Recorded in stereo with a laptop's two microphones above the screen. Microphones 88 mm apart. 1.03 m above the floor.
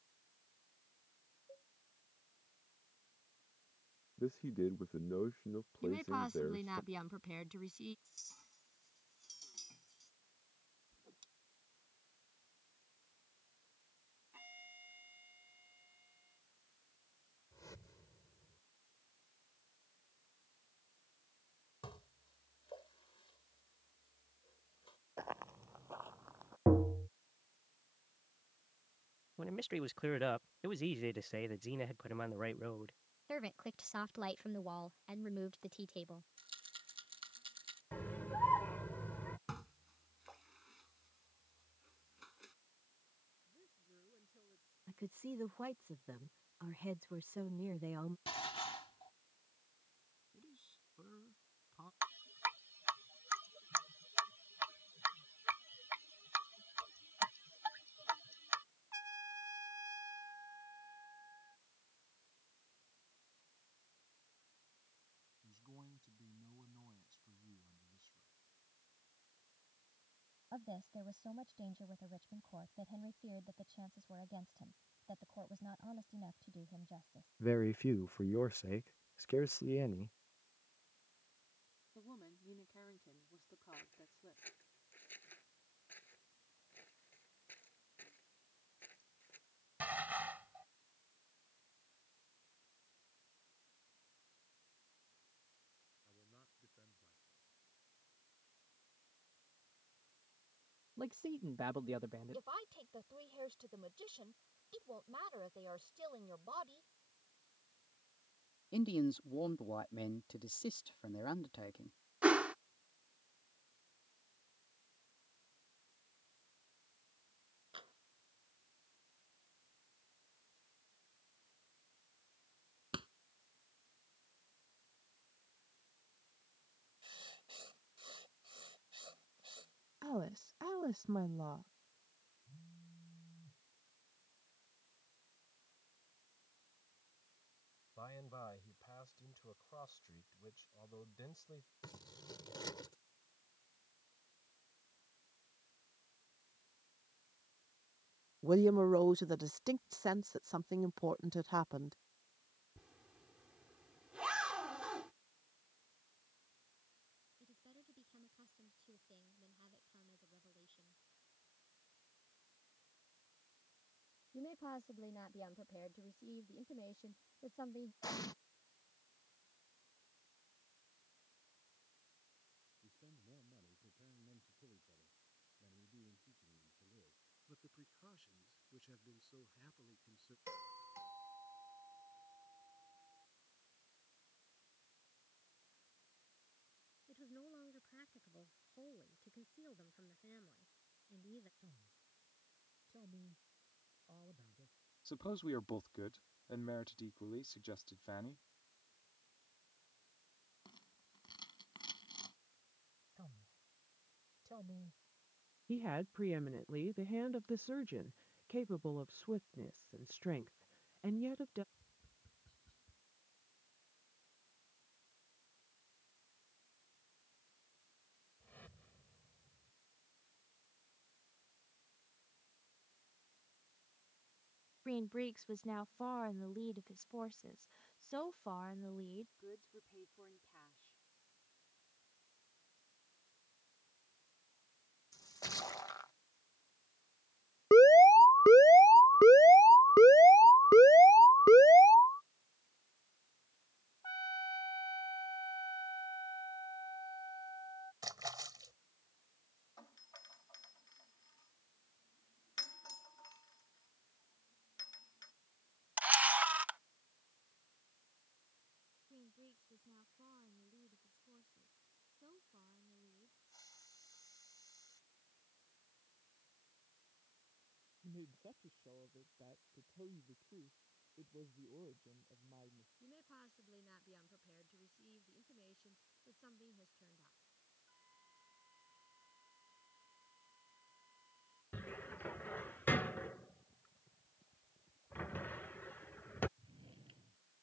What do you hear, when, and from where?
1.5 s a cowbell: 60° left (ahead or behind)
4.2 s a man speaking: 30° left (ahead or behind)
5.8 s a woman speaking: 5° right (ahead or behind)
8.1 s a clink: centre (ahead or behind)
10.9 s a whoosh: 65° right (ahead or behind)
14.3 s a violin: 20° right (ahead or behind)
17.5 s a whoosh: 40° left (ahead or behind)
21.8 s dishes clattering: 85° left
25.2 s running footsteps: 35° right (ahead or behind); by 26.6 s 30° right (ahead or behind)
26.7 s tapping: 30° right (ahead or behind)
29.4 s a man speaking: centre (ahead or behind)
33.3 s a woman speaking: 10° right (ahead or behind)
36.4 s a rattle: 80° right
37.9 s a scream: 20° left (ahead or behind)
39.5 s dishes clattering: centre (ahead or behind)
43.5 s a woman speaking: 40° right (ahead or behind)
44.9 s a woman speaking: 25° right (ahead or behind)
48.3 s dishes clattering: 90° left
50.3 s a man speaking: 10° right (ahead or behind)
52.0 s dripping: 25° right (ahead or behind)
58.9 s a trumpet: 35° right (ahead or behind)
65.4 s a man speaking: 50° right (ahead or behind)
70.5 s a woman speaking: 55° right (ahead or behind)
77.4 s a man speaking: 25° left (ahead or behind)
82.0 s a woman speaking: 45° left (ahead or behind)
83.7 s scissors: 20° left (ahead or behind)
89.8 s dishes clattering: 20° right (ahead or behind)
96.0 s a man speaking: 10° left (ahead or behind)
101.0 s a man speaking: 55° right (ahead or behind)
102.3 s a woman speaking: 70° right (ahead or behind)
108.7 s a man speaking: 70° left (ahead or behind)
112.2 s a whoosh: 15° right (ahead or behind)
117.7 s a clap: 80° right
122.9 s a pop: 80° right
127.0 s writing: 80° right
130.0 s a woman speaking: 50° right (ahead or behind)
132.5 s a phone buzzing: 30° left (ahead or behind)
138.0 s a man speaking: 45° left (ahead or behind)
141.8 s scissors: 55° left (ahead or behind)
148.4 s a woman speaking: 50° right (ahead or behind)
152.8 s a zipper: 10° right (ahead or behind)
157.4 s a woman speaking: 75° right (ahead or behind)
164.3 s a woman speaking: 45° left (ahead or behind)
168.0 s an explosion: 45° left (ahead or behind)
172.8 s a man speaking: 85° right
177.5 s a man speaking: centre (ahead or behind)
180.5 s a doorbell: 35° right (ahead or behind)
187.1 s a woman speaking: 25° left (ahead or behind)
191.6 s a man speaking: 65° right (ahead or behind)
195.1 s a man speaking: 65° left (ahead or behind)
200.7 s a rattle: 60° left (ahead or behind)
203.2 s a man speaking: 45° right (ahead or behind)
205.7 s a woman speaking: 25° right (ahead or behind)
211.7 s tapping: 15° left (ahead or behind)
218.4 s a whoosh: 20° left (ahead or behind)
224.8 s a woman speaking: 10° left (ahead or behind)
229.4 s a woman speaking: 20° left (ahead or behind)
235.1 s a splash: 45° left (ahead or behind)
237.7 s an alarm: 40° left (ahead or behind)
244.0 s a trumpet: 60° left (ahead or behind)
248.0 s a splash: 45° right (ahead or behind)
249.8 s a doorbell: 50° left (ahead or behind)
256.0 s a camera shutter: 20° right (ahead or behind)
259.1 s a woman speaking: 80° right
263.5 s a hiss: 45° left (ahead or behind)
268.0 s a woman speaking: 60° right (ahead or behind)
273.0 s a woman speaking: 5° left (ahead or behind)
277.9 s a flute: 20° right (ahead or behind)
281.7 s a cupboard door: 20° left (ahead or behind)
286.6 s a drawer: 75° right (ahead or behind)